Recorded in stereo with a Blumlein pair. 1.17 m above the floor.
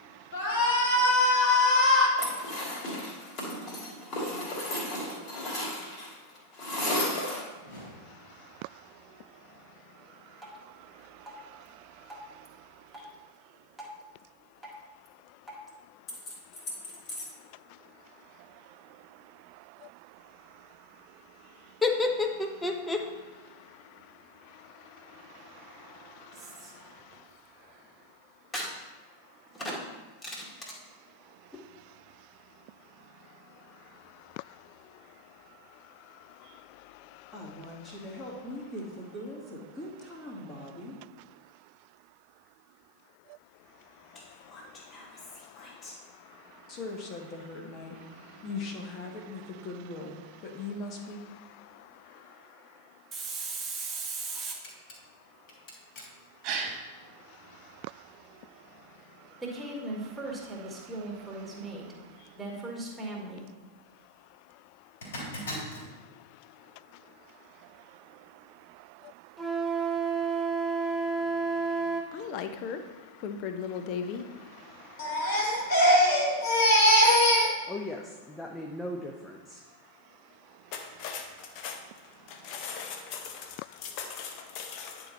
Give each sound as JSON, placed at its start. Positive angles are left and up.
{"t": 0.3, "sound": "a shout", "azimuth_deg": 55, "distance_m": 3.5}
{"t": 2.2, "sound": "dishes clattering", "azimuth_deg": 35, "distance_m": 3.0}
{"t": 7.5, "sound": "a whoosh", "azimuth_deg": 40, "distance_m": 3.5}
{"t": 10.4, "sound": "dripping", "azimuth_deg": -5, "distance_m": 1.8}
{"t": 16.1, "sound": "keys jangling", "azimuth_deg": 30, "distance_m": 1.8}
{"t": 21.8, "sound": "laughter", "azimuth_deg": 10, "distance_m": 1.0}
{"t": 26.3, "sound": "whispering", "azimuth_deg": -20, "distance_m": 1.9}
{"t": 28.5, "sound": "a crack", "azimuth_deg": 15, "distance_m": 2.0}
{"t": 31.5, "sound": "a whoosh", "azimuth_deg": 5, "distance_m": 1.2}
{"t": 37.3, "sound": "a woman speaking", "azimuth_deg": 20, "distance_m": 2.5}
{"t": 44.1, "sound": "whispering", "azimuth_deg": 25, "distance_m": 1.9}
{"t": 46.7, "sound": "a woman speaking", "azimuth_deg": 35, "distance_m": 1.1}
{"t": 53.1, "sound": "a hiss", "azimuth_deg": -15, "distance_m": 1.3}
{"t": 54.6, "sound": "a camera shutter", "azimuth_deg": 45, "distance_m": 3.0}
{"t": 56.4, "sound": "a gasp", "azimuth_deg": -35, "distance_m": 1.5}
{"t": 59.4, "sound": "a woman speaking", "azimuth_deg": -5, "distance_m": 2.5}
{"t": 65.0, "sound": "a zipper", "azimuth_deg": 65, "distance_m": 4.0}
{"t": 69.4, "sound": "a flute", "azimuth_deg": -5, "distance_m": 0.8}
{"t": 72.1, "sound": "a woman speaking", "azimuth_deg": 40, "distance_m": 0.7}
{"t": 75.0, "sound": "a baby crying", "azimuth_deg": 45, "distance_m": 3.5}
{"t": 77.7, "sound": "a woman speaking", "azimuth_deg": 10, "distance_m": 0.7}
{"t": 80.7, "sound": "cutlery clinking", "azimuth_deg": 40, "distance_m": 0.8}